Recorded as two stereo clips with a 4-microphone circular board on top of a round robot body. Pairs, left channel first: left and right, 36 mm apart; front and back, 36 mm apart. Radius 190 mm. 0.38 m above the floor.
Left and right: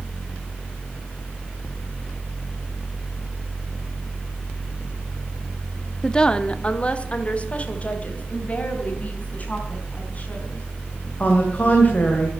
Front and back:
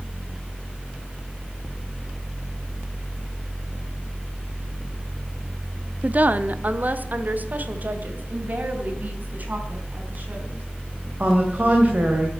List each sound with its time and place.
6.0 s a woman speaking: 155° left, 1.0 m; by 10.7 s 140° left, 4.5 m
11.2 s a woman speaking: 135° left, 3 m